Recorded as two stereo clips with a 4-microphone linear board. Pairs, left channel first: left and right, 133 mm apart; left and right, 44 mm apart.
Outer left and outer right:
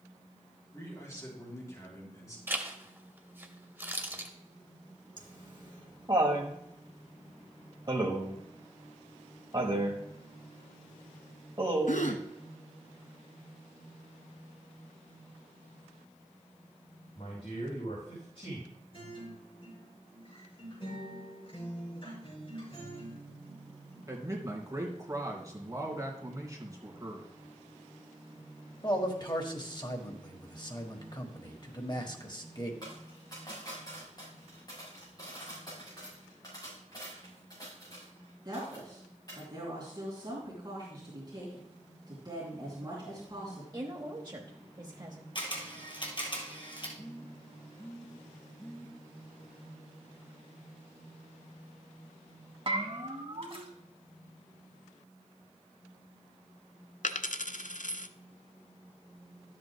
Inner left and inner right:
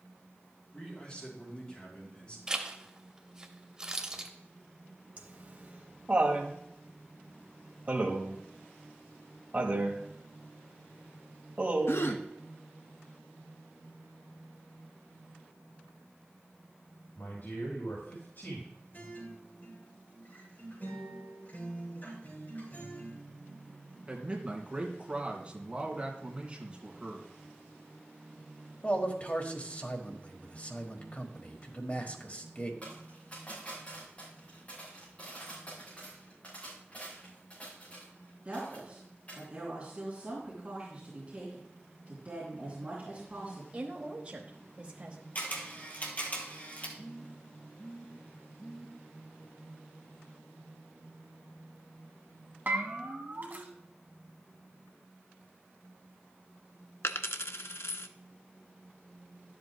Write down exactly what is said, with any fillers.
Reed, I said we're in the cabin. It's... Hi. Hello. Hi there. Hello. My dear, you are fifteen. At midnight, great cries and loud acclamations were heard. Paul of Tarsus silently with a silent company to Damascus gate. Doubtless, but there are still some precautions to be taken to deaden as much as possible. In the orchard, his cousin.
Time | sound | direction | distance
0.7 | a man speaking | 25° left (ahead or behind) | 4 m
2.5 | a zipper | 15° right (ahead or behind) | 1.0 m
5.2 | laughter | 35° right (ahead or behind) | 1.3 m
11.9 | a gasp | 75° left (ahead or behind) | 1.0 m
17.1 | a man speaking | 45° left (ahead or behind) | 3.5 m
18.9 | a guitar | 40° left (ahead or behind) | 5.5 m
24.1 | a man speaking | 25° right (ahead or behind) | 2.5 m
28.8 | a man speaking | 35° left (ahead or behind) | 1.3 m
32.8 | a dropped coin | 30° left (ahead or behind) | 5.5 m
38.5 | a woman speaking | 35° right (ahead or behind) | 3 m
43.7 | a woman speaking | 30° right (ahead or behind) | 1.0 m
45.4 | a camera shutter | 35° left (ahead or behind) | 2.0 m
47.0 | a phone buzzing | 15° left (ahead or behind) | 1.3 m
52.7 | a bell | 45° right (ahead or behind) | 1.5 m
57.0 | a dropped coin | 70° left (ahead or behind) | 0.5 m